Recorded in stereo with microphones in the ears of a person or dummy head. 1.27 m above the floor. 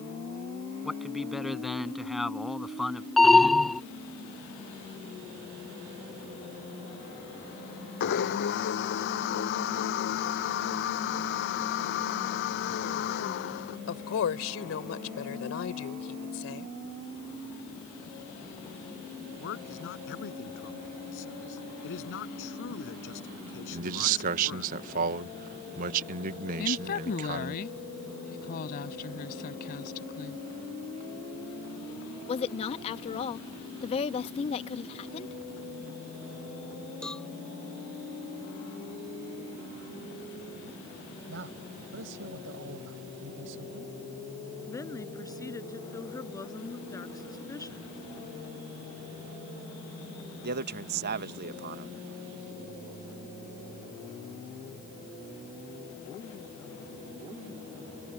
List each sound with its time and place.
0.8 s a man speaking: centre (ahead or behind)
3.2 s an alarm: centre (ahead or behind)
8.0 s a blender: 65° left (ahead or behind)
13.9 s a woman speaking: 75° left (ahead or behind)
19.4 s a man speaking: 70° left (ahead or behind)
23.7 s a man speaking: 45° right (ahead or behind)
26.6 s a woman speaking: 50° left (ahead or behind)
32.3 s a woman speaking: 35° left (ahead or behind)
37.0 s a cowbell: 5° left (ahead or behind)
41.3 s a man speaking: 65° right (ahead or behind)
44.7 s a woman speaking: 20° left (ahead or behind)
50.4 s a man speaking: 55° right (ahead or behind)